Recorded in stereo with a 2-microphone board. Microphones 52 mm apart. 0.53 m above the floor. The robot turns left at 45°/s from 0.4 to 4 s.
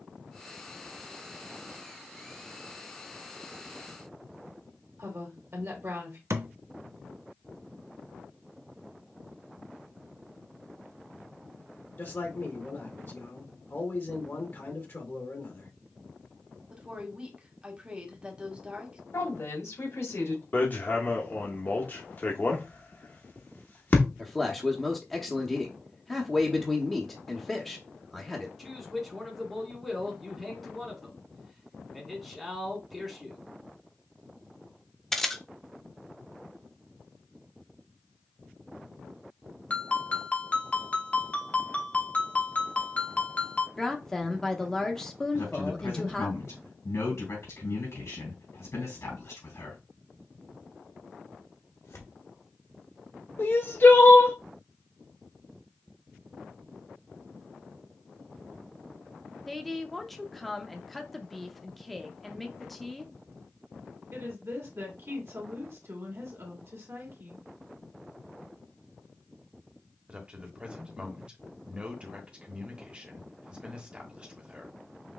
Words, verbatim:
Cover and let brown. Just like me when I was young, always in one kind of trouble or another. But for a week I prayed that those dark... From thence we proceeded. Sledgehammer on mulch, take one. Her flesh was most excellent eating, halfway between meat and fish. I had it. Choose which horn of the bull you will, you hang to one of them, and it shall pierce you. Drop them by the large spoonful the into hot... moment, no direct communication has been established with her. Please don't! Lady, won't you come and cut the beef and cake and make the tea? It is this that Keats alludes to in his Ode to Psyche. But up to the present moment, no direct communication has been established with her.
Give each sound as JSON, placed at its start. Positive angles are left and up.
{"t": 5.0, "sound": "a woman speaking", "side_deg": -45, "distance_m": 1.4}
{"t": 6.3, "sound": "a thud", "side_deg": -75, "distance_m": 0.6}
{"t": 12.0, "sound": "a man speaking", "side_deg": 50, "distance_m": 1.8}
{"t": 16.7, "sound": "a woman speaking", "side_deg": -25, "distance_m": 1.1}
{"t": 19.1, "sound": "a woman speaking", "side_deg": 65, "distance_m": 1.8}
{"t": 20.5, "sound": "hammering", "side_deg": 40, "distance_m": 1.0}
{"t": 24.2, "sound": "a man speaking", "side_deg": 5, "distance_m": 0.7}
{"t": 28.6, "sound": "a man speaking", "side_deg": 0, "distance_m": 1.4}
{"t": 35.1, "sound": "a camera shutter", "side_deg": 10, "distance_m": 0.7}
{"t": 39.7, "sound": "a ringtone", "side_deg": 30, "distance_m": 0.9}
{"t": 43.8, "sound": "a woman speaking", "side_deg": 10, "distance_m": 0.6}
{"t": 45.3, "sound": "a man speaking", "side_deg": 75, "distance_m": 3.5}
{"t": 51.8, "sound": "tearing paper", "side_deg": 65, "distance_m": 1.3}
{"t": 53.4, "sound": "crying", "side_deg": 50, "distance_m": 0.7}
{"t": 59.5, "sound": "a woman speaking", "side_deg": 0, "distance_m": 0.6}
{"t": 64.1, "sound": "a woman speaking", "side_deg": -55, "distance_m": 1.8}
{"t": 70.1, "sound": "a man speaking", "side_deg": -20, "distance_m": 1.2}